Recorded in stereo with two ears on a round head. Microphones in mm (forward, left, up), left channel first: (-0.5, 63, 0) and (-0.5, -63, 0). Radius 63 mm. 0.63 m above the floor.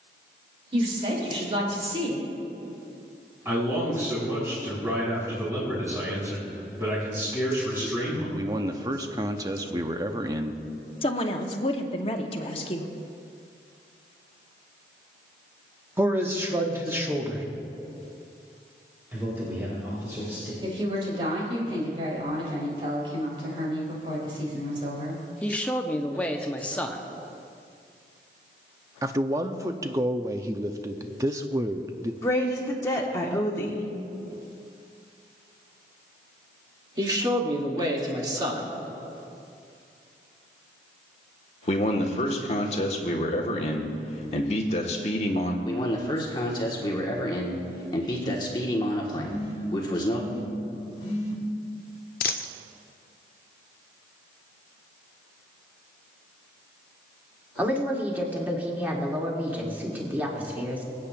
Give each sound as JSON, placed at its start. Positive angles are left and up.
{"t": 0.7, "sound": "a woman speaking", "side_deg": -40, "distance_m": 2.5}
{"t": 3.5, "sound": "a man speaking", "side_deg": -20, "distance_m": 4.0}
{"t": 8.3, "sound": "a man speaking", "side_deg": -25, "distance_m": 0.6}
{"t": 11.0, "sound": "a woman speaking", "side_deg": 40, "distance_m": 0.9}
{"t": 16.0, "sound": "a man speaking", "side_deg": -15, "distance_m": 1.2}
{"t": 19.1, "sound": "a man speaking", "side_deg": -15, "distance_m": 3.5}
{"t": 20.6, "sound": "a woman speaking", "side_deg": -40, "distance_m": 4.0}
{"t": 25.4, "sound": "a man speaking", "side_deg": 10, "distance_m": 0.8}
{"t": 29.0, "sound": "a man speaking", "side_deg": -25, "distance_m": 0.6}
{"t": 32.2, "sound": "a woman speaking", "side_deg": 20, "distance_m": 1.3}
{"t": 37.0, "sound": "a man speaking", "side_deg": -30, "distance_m": 2.0}
{"t": 41.7, "sound": "a man speaking", "side_deg": 45, "distance_m": 1.3}
{"t": 45.6, "sound": "a man speaking", "side_deg": 30, "distance_m": 1.3}
{"t": 49.2, "sound": "a phone buzzing", "side_deg": 45, "distance_m": 2.0}
{"t": 52.2, "sound": "a dropped coin", "side_deg": 70, "distance_m": 0.5}
{"t": 57.6, "sound": "a woman speaking", "side_deg": -10, "distance_m": 2.0}